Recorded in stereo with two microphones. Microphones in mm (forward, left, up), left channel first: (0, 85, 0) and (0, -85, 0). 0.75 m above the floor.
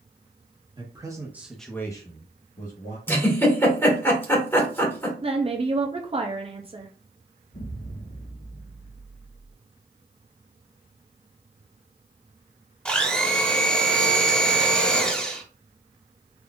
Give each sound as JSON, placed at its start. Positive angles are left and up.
{"t": 0.8, "sound": "a man speaking", "side_deg": -30, "distance_m": 1.2}
{"t": 3.1, "sound": "a giggle", "side_deg": 15, "distance_m": 1.8}
{"t": 5.2, "sound": "a woman speaking", "side_deg": -35, "distance_m": 0.5}
{"t": 7.5, "sound": "an explosion", "side_deg": 60, "distance_m": 1.3}
{"t": 12.8, "sound": "a blender", "side_deg": 5, "distance_m": 1.2}